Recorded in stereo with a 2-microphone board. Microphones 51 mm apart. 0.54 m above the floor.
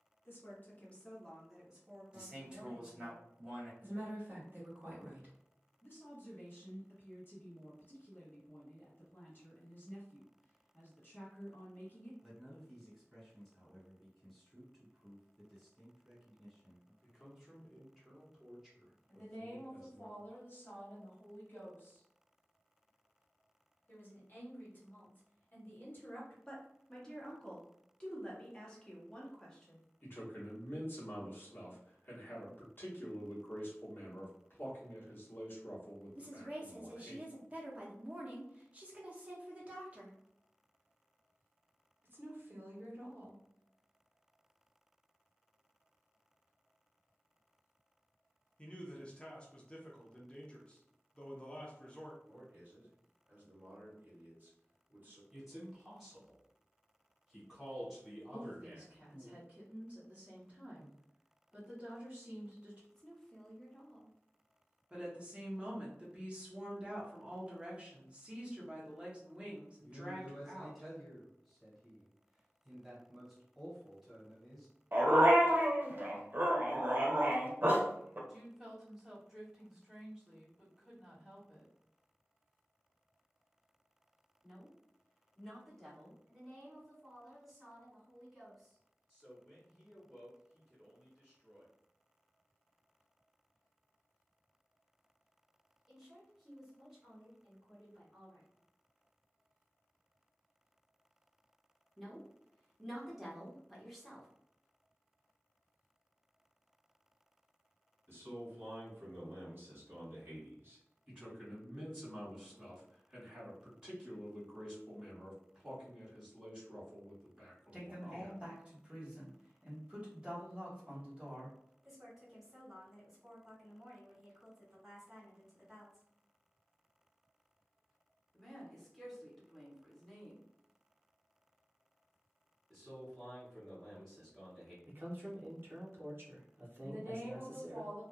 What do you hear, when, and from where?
0.2 s a woman speaking: 45° left (ahead or behind), 1.0 m; by 3.1 s 55° right (ahead or behind), 1.4 m
2.1 s a man speaking: 20° right (ahead or behind), 1.6 m
3.8 s a woman speaking: 40° right (ahead or behind), 1.5 m
5.8 s a woman speaking: 40° left (ahead or behind), 1.3 m
12.2 s a man speaking: centre (ahead or behind), 1.9 m
17.0 s a man speaking: 5° right (ahead or behind), 1.0 m
19.1 s a woman speaking: 40° left (ahead or behind), 1.4 m
23.9 s a woman speaking: 40° left (ahead or behind), 1.2 m
26.5 s a woman speaking: 15° left (ahead or behind), 0.8 m
30.0 s a man speaking: 40° left (ahead or behind), 1.1 m
36.1 s a woman speaking: 30° right (ahead or behind), 0.7 m
42.0 s a woman speaking: 45° right (ahead or behind), 1.3 m
48.6 s a man speaking: 20° left (ahead or behind), 0.7 m
52.3 s a man speaking: 35° right (ahead or behind), 1.8 m
55.3 s a man speaking: 5° right (ahead or behind), 1.8 m
58.3 s a woman speaking: 25° right (ahead or behind), 0.9 m
62.9 s a woman speaking: 10° left (ahead or behind), 0.9 m
64.9 s a woman speaking: 25° right (ahead or behind), 0.9 m
69.8 s a man speaking: 5° right (ahead or behind), 1.6 m
74.9 s a dog barking: 45° right (ahead or behind), 0.7 m
78.3 s a woman speaking: 10° right (ahead or behind), 1.7 m
84.4 s a woman speaking: 5° left (ahead or behind), 1.8 m
86.3 s a woman speaking: 5° right (ahead or behind), 1.9 m
89.1 s a man speaking: 10° right (ahead or behind), 1.1 m
95.9 s a woman speaking: 5° right (ahead or behind), 1.8 m
102.0 s a woman speaking: 5° right (ahead or behind), 1.1 m
108.1 s a man speaking: 50° right (ahead or behind), 1.7 m
111.1 s a man speaking: 10° right (ahead or behind), 1.4 m
117.7 s a man speaking: 25° right (ahead or behind), 1.3 m
121.8 s a woman speaking: 5° right (ahead or behind), 1.9 m
128.3 s a woman speaking: 5° left (ahead or behind), 1.2 m
132.7 s a man speaking: 5° left (ahead or behind), 1.0 m
134.8 s a man speaking: 50° right (ahead or behind), 0.9 m
136.8 s a woman speaking: 45° right (ahead or behind), 1.1 m